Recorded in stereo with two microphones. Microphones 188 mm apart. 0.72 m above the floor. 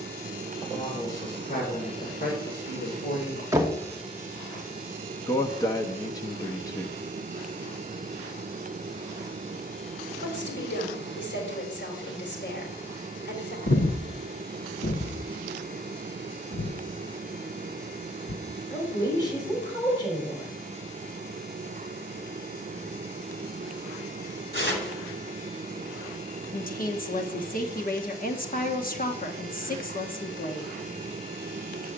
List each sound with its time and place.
0.6 s a man speaking: 40° left (ahead or behind), 3 m; by 3.4 s 75° left (ahead or behind), 2.5 m
3.5 s knocking: 15° right (ahead or behind), 1.0 m
5.3 s a man speaking: 20° left (ahead or behind), 0.7 m
10.2 s a woman speaking: 75° left (ahead or behind), 3.5 m
13.7 s breathing: 70° left (ahead or behind), 0.8 m
18.7 s a woman speaking: 20° left (ahead or behind), 3 m
24.5 s tearing paper: 80° left, 2.5 m
26.5 s a woman speaking: 50° left (ahead or behind), 1.0 m